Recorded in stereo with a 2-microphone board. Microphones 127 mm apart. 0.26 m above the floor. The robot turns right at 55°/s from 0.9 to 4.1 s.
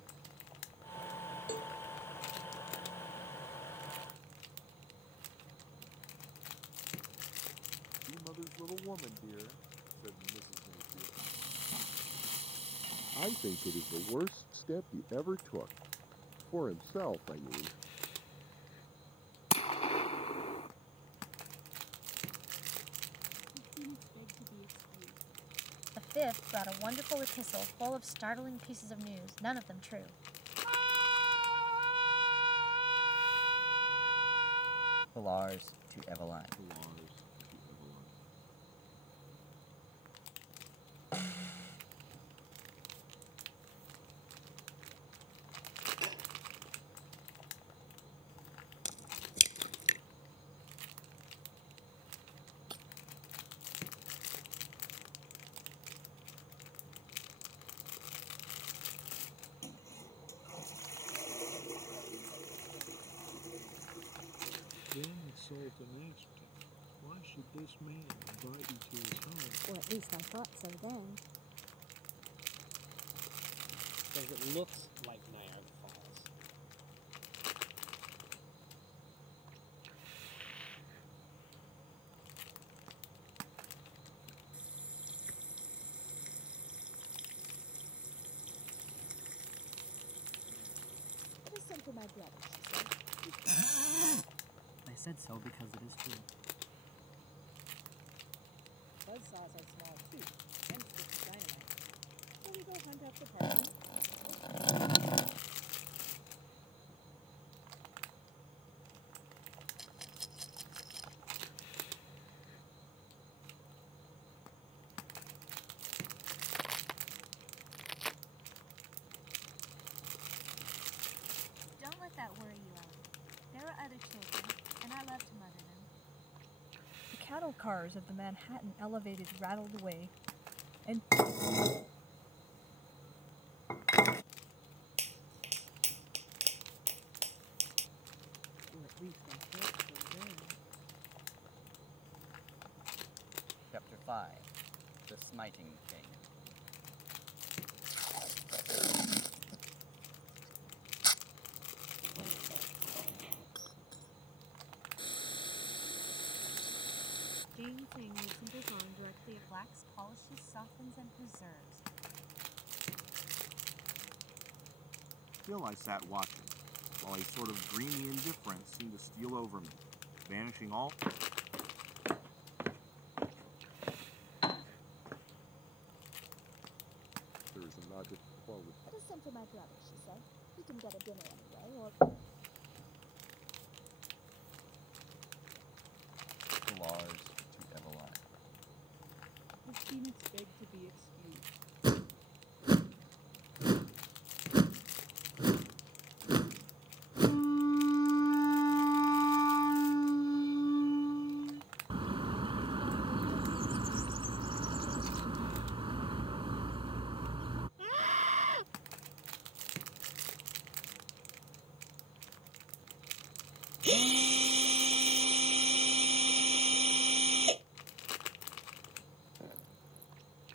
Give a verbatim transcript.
Be mother's little woman, dear, said Missus Mayfield. I think it is the worst step he ever took. For himself, I mean. The fifth brought a wonderful epistle full of startling pieces of news, none of them true. Pillars to Eveline. Pillars to Eveline. Then the Sultan asked him, why should this man invite you to his home? Well, at least I thought so then. Because it looks like Niagara Falls. It is sent for my brother, she said. I said so because it is true. Buzzsaws are small too, and sticks of dynamite. Shall we go hunt up the party? Don't let that worry you, Ellen. There are other children, and I love to mother them. The cattle cars of the Manhattan Elevated rattled away, and or at least I thought so then. Chapter five. The Smiting Thing. Jane Ting listened on directly at wax, polishes, softens, and preserves. Still I sat watching, while a sort of dreamy indifference seemed to steal over me, banishing all... There is a magic forward. Let us send for my brother, she said. He can get a dinner anyway, or... Pillars to Eveline. The Phoenix begged to be excused.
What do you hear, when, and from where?
1.5 s a cowbell: 85° left; by 1.7 s 80° left
8.1 s a man speaking: 15° left (ahead or behind)
11.2 s frying: 55° right (ahead or behind)
13.2 s a man speaking: 10° left (ahead or behind)
19.5 s a gunshot: 55° left (ahead or behind)
23.5 s a woman speaking: 40° left (ahead or behind)
26.0 s a woman speaking: 5° right (ahead or behind)
30.6 s a trumpet: 45° right (ahead or behind)
35.1 s a man speaking: 20° left (ahead or behind)
36.6 s a man speaking: 55° right (ahead or behind)
41.1 s a snare drum: 20° left (ahead or behind)
46.0 s dishes clattering: 30° right (ahead or behind)
48.9 s a crack: 75° left (ahead or behind)
52.7 s breaking glass: 35° right (ahead or behind)
59.6 s a toilet flushing: 20° left (ahead or behind)
64.9 s a man speaking: 60° left (ahead or behind)
69.7 s a woman speaking: 45° right (ahead or behind)
74.1 s a man speaking: 70° right (ahead or behind)
80.3 s a hiss: 10° left (ahead or behind)
84.5 s a running tap: 10° right (ahead or behind)
91.5 s a woman speaking: 30° left (ahead or behind)
93.5 s a zipper: 5° right (ahead or behind)
94.9 s a man speaking: 15° left (ahead or behind)
99.0 s a woman speaking: 75° right (ahead or behind)
103.4 s dripping: 40° left (ahead or behind)
109.8 s a rattle: 5° right (ahead or behind)
116.3 s crushing: centre (ahead or behind)
121.8 s a woman speaking: 10° right (ahead or behind)
127.1 s a woman speaking: 15° right (ahead or behind)
131.1 s dishes clattering: 20° left (ahead or behind)
135.0 s a pop: 60° right (ahead or behind)
138.7 s a woman speaking: 10° right (ahead or behind)
143.7 s a man speaking: 15° right (ahead or behind)
147.9 s tape being pulled: 35° left (ahead or behind)
152.0 s scissors: 10° right (ahead or behind)
153.6 s breaking glass: 35° left (ahead or behind)
155.0 s frying: 40° left (ahead or behind)
157.6 s a woman speaking: 70° right (ahead or behind)
159.5 s a woman speaking: 20° left (ahead or behind)
165.5 s a man speaking: 25° right (ahead or behind)
171.0 s footsteps: 10° right (ahead or behind); by 175.2 s 20° right (ahead or behind)
174.4 s a piano: 40° left (ahead or behind)
177.5 s a man speaking: 25° left (ahead or behind)
178.9 s a woman speaking: 30° left (ahead or behind)
182.0 s knocking: 30° left (ahead or behind)
186.7 s a man speaking: 35° left (ahead or behind)
189.7 s a woman speaking: 80° right
191.8 s a whoosh: 35° right (ahead or behind)
197.2 s a flute: 30° left (ahead or behind)
201.9 s a bird: 45° right (ahead or behind)
207.8 s a scream: 70° right (ahead or behind)
213.8 s a drill: 55° right (ahead or behind)
219.4 s dripping: 25° right (ahead or behind)